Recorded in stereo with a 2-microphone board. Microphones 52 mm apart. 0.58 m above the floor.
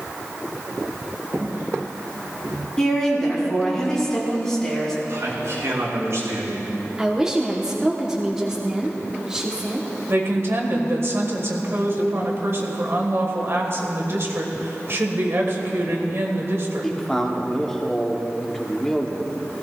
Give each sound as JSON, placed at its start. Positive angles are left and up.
{"t": 1.3, "sound": "footsteps", "side_deg": -50, "distance_m": 5.5}
{"t": 2.8, "sound": "a woman speaking", "side_deg": 10, "distance_m": 4.0}
{"t": 5.1, "sound": "a man speaking", "side_deg": -70, "distance_m": 5.5}
{"t": 7.0, "sound": "a woman speaking", "side_deg": -10, "distance_m": 1.4}
{"t": 10.1, "sound": "a woman speaking", "side_deg": -55, "distance_m": 2.0}
{"t": 16.8, "sound": "a man speaking", "side_deg": 10, "distance_m": 1.3}